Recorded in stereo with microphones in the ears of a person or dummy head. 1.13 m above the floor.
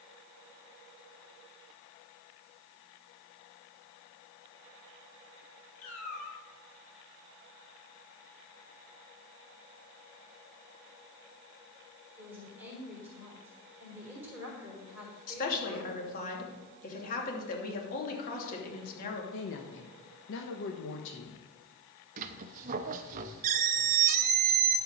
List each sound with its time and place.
5.8 s a cat meowing: 40° left (ahead or behind), 2.5 m
12.2 s a woman speaking: 5° right (ahead or behind), 3.5 m
15.3 s a woman speaking: 50° left (ahead or behind), 2.5 m
19.3 s a woman speaking: 70° left (ahead or behind), 1.0 m
22.2 s a squeak: 45° right (ahead or behind), 0.7 m